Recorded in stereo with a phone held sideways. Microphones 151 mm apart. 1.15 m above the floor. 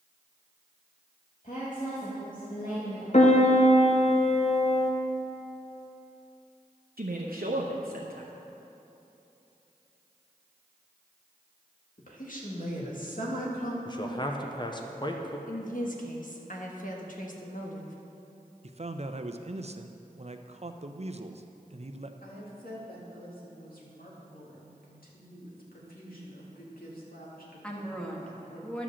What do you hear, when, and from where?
1.4 s a woman speaking: 65° left (ahead or behind), 1.9 m
3.1 s a piano: 50° left (ahead or behind), 0.9 m
7.0 s a woman speaking: 85° right, 0.9 m
12.0 s a woman speaking: 65° left (ahead or behind), 2.0 m
13.8 s a man speaking: 30° left (ahead or behind), 0.7 m
15.5 s a woman speaking: 60° left (ahead or behind), 1.1 m
18.6 s a man speaking: 45° right (ahead or behind), 0.5 m
22.2 s a woman speaking: 75° left (ahead or behind), 2.5 m
27.6 s a woman speaking: 5° left (ahead or behind), 1.4 m